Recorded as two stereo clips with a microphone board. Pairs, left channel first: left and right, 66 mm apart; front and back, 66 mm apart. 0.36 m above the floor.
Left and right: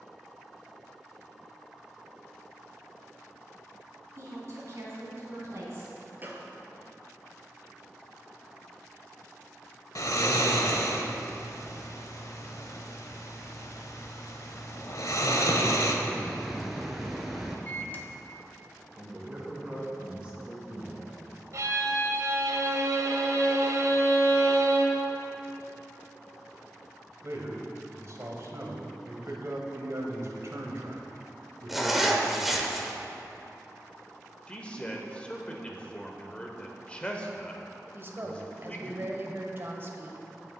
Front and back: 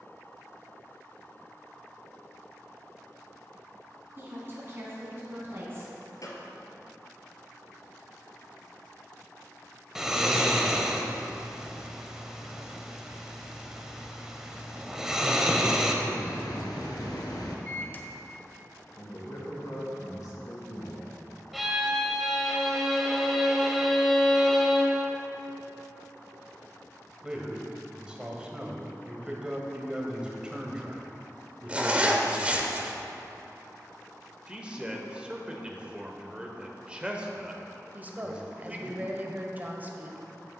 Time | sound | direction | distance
4.2 | a woman speaking | 130° right | 3.5 m
6.2 | a gunshot | 30° right | 1.3 m
9.9 | snoring | 100° left | 0.8 m
16.1 | a hiss | 5° right | 1.5 m
17.7 | a microwave | 45° left | 0.9 m
19.0 | a man speaking | 15° right | 3 m
21.5 | a violin | 90° right | 1.2 m
27.2 | a man speaking | 105° right | 1.5 m
31.7 | a zipper | 170° right | 0.8 m
34.5 | a man speaking | 135° left | 0.9 m
37.9 | a woman speaking | 125° right | 1.2 m